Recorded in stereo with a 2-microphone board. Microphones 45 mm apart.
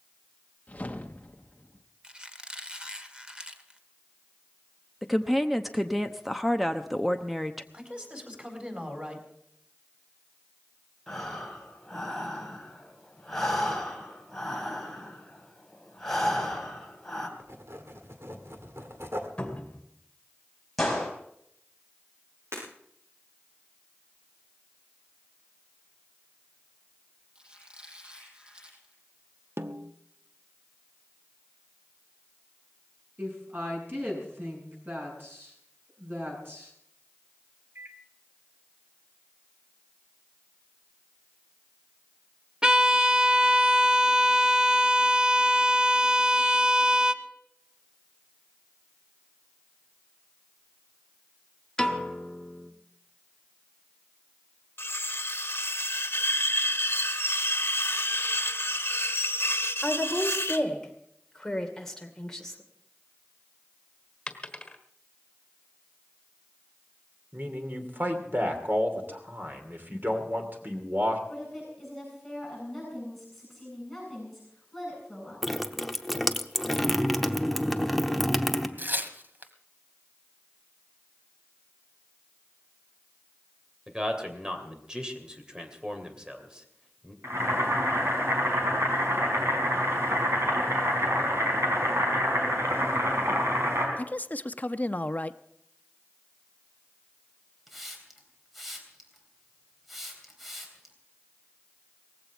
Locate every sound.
0.7 s a whoosh: 35° left (ahead or behind), 1.1 m
2.0 s a squeak: 20° right (ahead or behind), 1.3 m
5.0 s a woman speaking: 5° right (ahead or behind), 0.8 m
7.7 s a man speaking: 25° right (ahead or behind), 4 m
11.1 s breathing: 5° left (ahead or behind), 2.5 m
17.4 s writing: 70° right (ahead or behind), 2.0 m
19.4 s a cupboard door: 25° left (ahead or behind), 2.5 m
20.8 s a gunshot: 5° left (ahead or behind), 4.5 m
22.5 s breaking glass: 80° right, 9 m
27.4 s a squeak: 20° right (ahead or behind), 7.5 m
29.6 s a snare drum: 65° right (ahead or behind), 0.7 m
33.2 s a woman speaking: 50° right (ahead or behind), 6.5 m
37.8 s a microwave: 50° right (ahead or behind), 1.8 m
42.6 s a violin: 15° right (ahead or behind), 0.5 m
51.8 s a piano: 15° left (ahead or behind), 1.2 m
54.8 s cutlery clinking: 60° left (ahead or behind), 1.4 m
59.8 s a woman speaking: 10° left (ahead or behind), 2.5 m
64.3 s a dropped coin: 20° left (ahead or behind), 1.4 m
67.3 s a man speaking: 45° right (ahead or behind), 3 m
71.3 s a woman speaking: 5° left (ahead or behind), 8 m
75.4 s dripping: centre (ahead or behind), 0.9 m
78.8 s tearing paper: 45° right (ahead or behind), 1.3 m
83.9 s a man speaking: 15° right (ahead or behind), 2.5 m
87.2 s boiling: 75° right (ahead or behind), 4.5 m
94.0 s a man speaking: 35° left (ahead or behind), 0.6 m
97.7 s a hiss: centre (ahead or behind), 3 m